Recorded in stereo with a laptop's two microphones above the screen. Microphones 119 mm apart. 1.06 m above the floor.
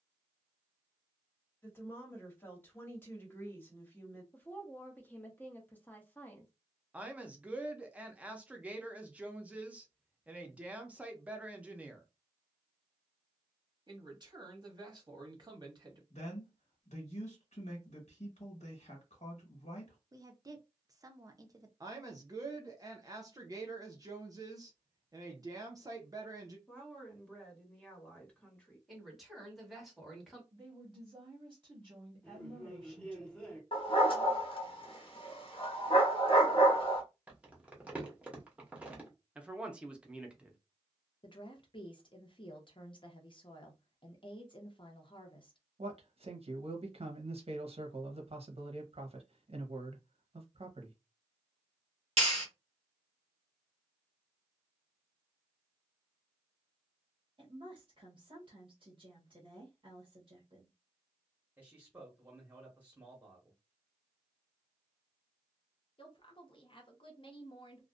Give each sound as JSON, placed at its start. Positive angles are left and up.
{"t": 1.6, "sound": "a woman speaking", "side_deg": 20, "distance_m": 1.4}
{"t": 4.3, "sound": "a woman speaking", "side_deg": 15, "distance_m": 0.7}
{"t": 6.9, "sound": "a woman speaking", "side_deg": -10, "distance_m": 0.5}
{"t": 13.9, "sound": "a man speaking", "side_deg": -35, "distance_m": 0.8}
{"t": 16.1, "sound": "a man speaking", "side_deg": 70, "distance_m": 1.2}
{"t": 20.1, "sound": "a woman speaking", "side_deg": -30, "distance_m": 0.6}
{"t": 21.8, "sound": "a woman speaking", "side_deg": -30, "distance_m": 0.6}
{"t": 26.7, "sound": "a woman speaking", "side_deg": 10, "distance_m": 1.6}
{"t": 28.9, "sound": "a man speaking", "side_deg": 0, "distance_m": 1.5}
{"t": 30.5, "sound": "a woman speaking", "side_deg": -35, "distance_m": 0.6}
{"t": 32.2, "sound": "a man speaking", "side_deg": 10, "distance_m": 1.6}
{"t": 33.7, "sound": "a dog barking", "side_deg": 50, "distance_m": 0.8}
{"t": 37.3, "sound": "crumpling", "side_deg": -10, "distance_m": 0.7}
{"t": 39.4, "sound": "a man speaking", "side_deg": -10, "distance_m": 0.5}
{"t": 41.2, "sound": "a woman speaking", "side_deg": 45, "distance_m": 0.6}
{"t": 45.8, "sound": "a man speaking", "side_deg": -55, "distance_m": 0.8}
{"t": 52.2, "sound": "a clap", "side_deg": -60, "distance_m": 1.1}
{"t": 57.4, "sound": "a woman speaking", "side_deg": -45, "distance_m": 1.0}
{"t": 61.6, "sound": "a man speaking", "side_deg": -15, "distance_m": 0.8}
{"t": 66.0, "sound": "a woman speaking", "side_deg": 45, "distance_m": 0.7}